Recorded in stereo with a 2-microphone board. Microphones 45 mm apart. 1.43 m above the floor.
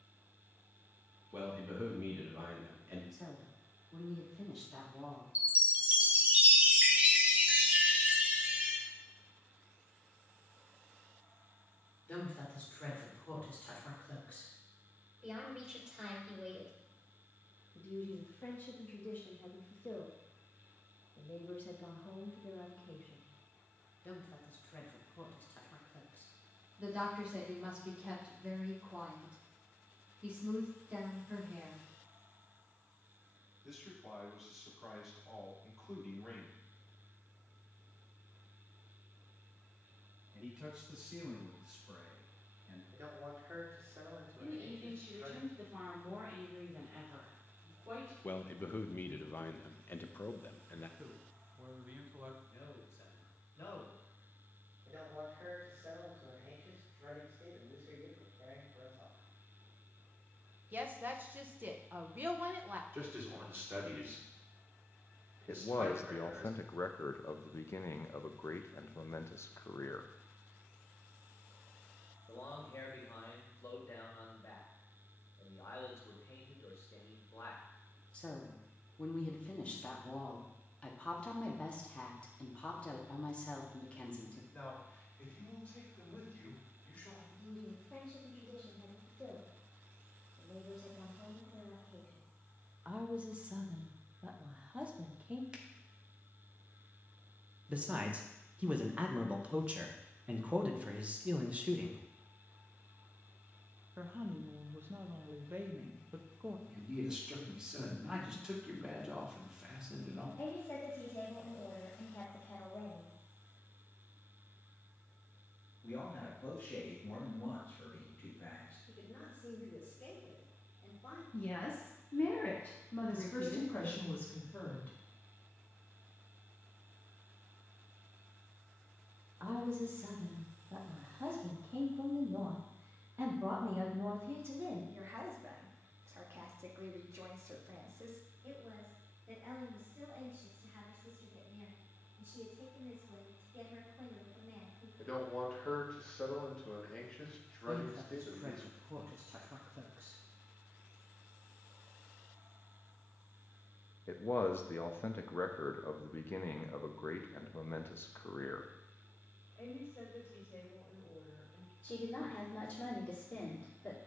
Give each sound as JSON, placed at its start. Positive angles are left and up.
{"t": 1.3, "sound": "a man speaking", "side_deg": -60, "distance_m": 1.8}
{"t": 3.1, "sound": "a woman speaking", "side_deg": 0, "distance_m": 2.5}
{"t": 5.3, "sound": "a chime", "side_deg": -35, "distance_m": 1.1}
{"t": 12.1, "sound": "a woman speaking", "side_deg": 35, "distance_m": 3.0}
{"t": 15.2, "sound": "a woman speaking", "side_deg": -25, "distance_m": 2.5}
{"t": 17.8, "sound": "a woman speaking", "side_deg": 45, "distance_m": 1.5}
{"t": 24.0, "sound": "a woman speaking", "side_deg": 40, "distance_m": 1.4}
{"t": 26.8, "sound": "a woman speaking", "side_deg": -30, "distance_m": 1.9}
{"t": 33.6, "sound": "a man speaking", "side_deg": -5, "distance_m": 3.0}
{"t": 40.3, "sound": "a man speaking", "side_deg": -20, "distance_m": 3.5}
{"t": 42.9, "sound": "a man speaking", "side_deg": -75, "distance_m": 1.7}
{"t": 44.4, "sound": "a woman speaking", "side_deg": -80, "distance_m": 4.0}
{"t": 48.2, "sound": "a man speaking", "side_deg": 50, "distance_m": 0.5}
{"t": 51.0, "sound": "a man speaking", "side_deg": -40, "distance_m": 1.0}
{"t": 52.5, "sound": "a man speaking", "side_deg": 85, "distance_m": 1.7}
{"t": 54.9, "sound": "a man speaking", "side_deg": -80, "distance_m": 2.5}
{"t": 60.7, "sound": "a woman speaking", "side_deg": -45, "distance_m": 0.7}
{"t": 62.9, "sound": "a man speaking", "side_deg": -55, "distance_m": 1.8}
{"t": 65.5, "sound": "a man speaking", "side_deg": 70, "distance_m": 0.5}
{"t": 72.3, "sound": "a man speaking", "side_deg": 85, "distance_m": 1.5}
{"t": 78.1, "sound": "a woman speaking", "side_deg": 25, "distance_m": 1.4}
{"t": 84.5, "sound": "a man speaking", "side_deg": 30, "distance_m": 3.0}
{"t": 87.3, "sound": "a woman speaking", "side_deg": -5, "distance_m": 1.5}
{"t": 92.8, "sound": "a woman speaking", "side_deg": -30, "distance_m": 0.8}
{"t": 95.5, "sound": "a finger snap", "side_deg": -20, "distance_m": 0.8}
{"t": 97.7, "sound": "a man speaking", "side_deg": -30, "distance_m": 0.7}
{"t": 104.0, "sound": "a woman speaking", "side_deg": -55, "distance_m": 0.8}
{"t": 106.7, "sound": "a man speaking", "side_deg": -20, "distance_m": 1.7}
{"t": 110.4, "sound": "a woman speaking", "side_deg": 50, "distance_m": 1.7}
{"t": 115.8, "sound": "a man speaking", "side_deg": 35, "distance_m": 1.9}
{"t": 118.9, "sound": "a woman speaking", "side_deg": 40, "distance_m": 2.5}
{"t": 121.3, "sound": "a woman speaking", "side_deg": 40, "distance_m": 0.8}
{"t": 123.1, "sound": "a woman speaking", "side_deg": 40, "distance_m": 2.5}
{"t": 129.4, "sound": "a woman speaking", "side_deg": -65, "distance_m": 1.7}
{"t": 134.9, "sound": "a woman speaking", "side_deg": -80, "distance_m": 1.3}
{"t": 138.4, "sound": "a woman speaking", "side_deg": -60, "distance_m": 2.5}
{"t": 145.0, "sound": "a man speaking", "side_deg": 15, "distance_m": 1.5}
{"t": 147.7, "sound": "a woman speaking", "side_deg": -60, "distance_m": 0.8}
{"t": 154.1, "sound": "a man speaking", "side_deg": 55, "distance_m": 0.6}
{"t": 159.6, "sound": "a woman speaking", "side_deg": 55, "distance_m": 3.0}
{"t": 161.8, "sound": "a woman speaking", "side_deg": 35, "distance_m": 3.0}